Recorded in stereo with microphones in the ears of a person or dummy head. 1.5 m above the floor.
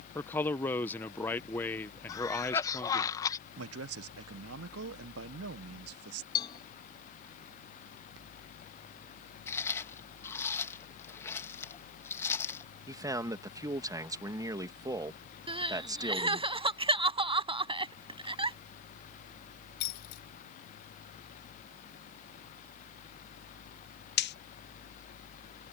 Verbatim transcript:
Her color rose in a bright wave, and her eyes twinkled. My dress is economical and by no means festive. He found that the fuel tanks were nearly full. That still didn't... Oh, God!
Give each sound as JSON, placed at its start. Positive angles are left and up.
{"t": 0.1, "sound": "a man speaking", "side_deg": 15}
{"t": 2.1, "sound": "a cough", "side_deg": 20}
{"t": 3.6, "sound": "a man speaking", "side_deg": -80}
{"t": 6.3, "sound": "a cowbell", "side_deg": 25}
{"t": 9.5, "sound": "chewing", "side_deg": 15}
{"t": 12.9, "sound": "a man speaking", "side_deg": -15}
{"t": 15.5, "sound": "crying", "side_deg": -25}
{"t": 19.8, "sound": "keys jangling", "side_deg": 70}
{"t": 24.2, "sound": "frying", "side_deg": 50}